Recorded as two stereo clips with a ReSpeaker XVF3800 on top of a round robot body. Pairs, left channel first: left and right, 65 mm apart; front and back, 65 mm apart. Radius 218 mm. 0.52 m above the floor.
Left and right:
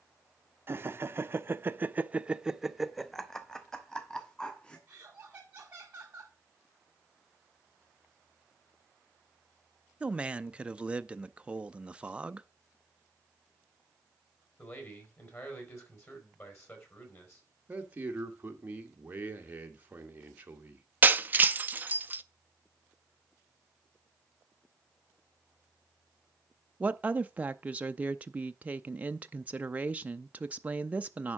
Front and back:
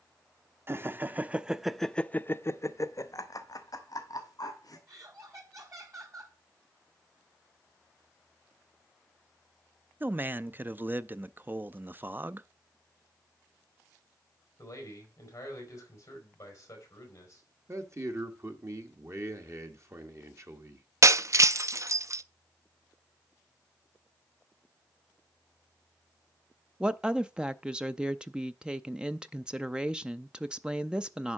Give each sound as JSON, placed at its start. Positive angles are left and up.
{"t": 0.7, "sound": "laughter", "azimuth_deg": -135, "distance_m": 1.0}
{"t": 4.9, "sound": "laughter", "azimuth_deg": -150, "distance_m": 1.7}
{"t": 10.0, "sound": "a man speaking", "azimuth_deg": -145, "distance_m": 0.6}
{"t": 14.6, "sound": "a man speaking", "azimuth_deg": 45, "distance_m": 4.5}
{"t": 17.7, "sound": "a man speaking", "azimuth_deg": -150, "distance_m": 1.6}
{"t": 21.0, "sound": "breaking glass", "azimuth_deg": -145, "distance_m": 0.6}
{"t": 26.8, "sound": "a woman speaking", "azimuth_deg": -120, "distance_m": 0.6}